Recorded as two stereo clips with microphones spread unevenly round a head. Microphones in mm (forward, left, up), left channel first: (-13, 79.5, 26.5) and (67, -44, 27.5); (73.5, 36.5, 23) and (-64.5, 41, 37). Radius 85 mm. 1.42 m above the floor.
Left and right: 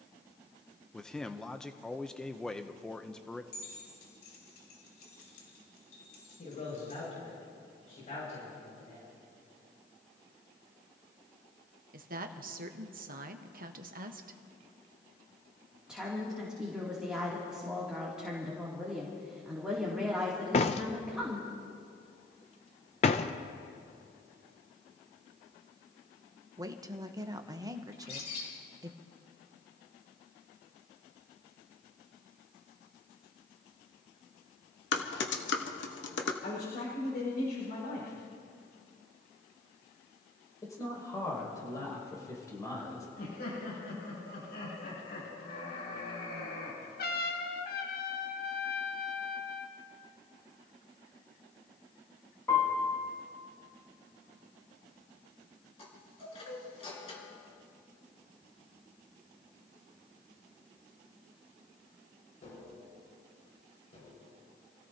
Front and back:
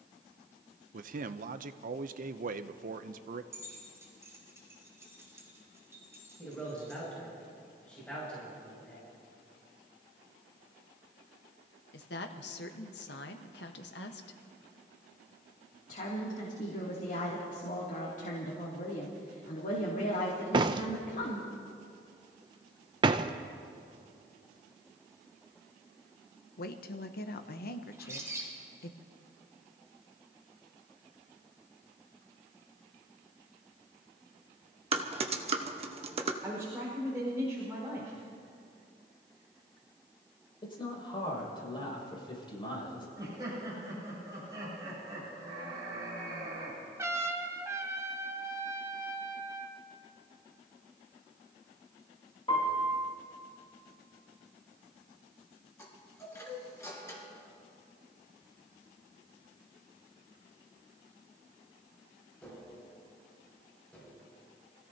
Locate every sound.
0.9 s a man speaking: 150° right, 0.6 m
3.5 s keys jangling: 105° left, 5.5 m
6.4 s a man speaking: 80° left, 7 m
11.9 s a woman speaking: 30° right, 1.2 m
15.9 s a woman speaking: 30° left, 3 m
20.5 s a door slam: 150° left, 0.5 m
26.6 s a woman speaking: 10° left, 1.1 m
27.9 s a bird: 105° left, 5 m
34.9 s typing on a keyboard: 135° left, 1.1 m
36.4 s a man speaking: 105° left, 5 m
40.6 s a man speaking: 55° left, 6 m
43.2 s laughter: 115° left, 7.5 m
47.0 s a trumpet: 105° left, 1.4 m
52.5 s a piano: 50° left, 6 m
55.8 s a chime: 70° left, 4.5 m
62.4 s tapping: 80° left, 6 m